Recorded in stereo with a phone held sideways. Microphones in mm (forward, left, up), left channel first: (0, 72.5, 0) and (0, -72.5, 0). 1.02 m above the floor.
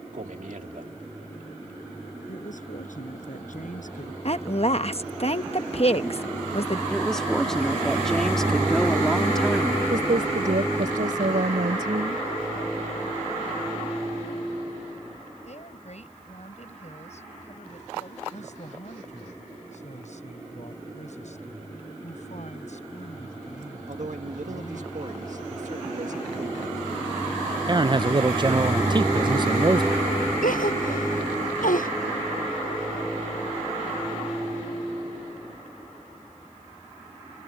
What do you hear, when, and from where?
0.1 s a man speaking: 70° right (ahead or behind)
2.3 s a woman speaking: 70° left (ahead or behind)
4.2 s a woman speaking: 50° left (ahead or behind)
6.9 s a woman speaking: 5° left (ahead or behind)
9.9 s a woman speaking: 85° right
15.4 s a woman speaking: 55° left (ahead or behind)
18.3 s a man speaking: 60° left (ahead or behind)
23.9 s a man speaking: 65° right (ahead or behind)
27.7 s a man speaking: 35° right (ahead or behind)
30.4 s a gasp: 85° left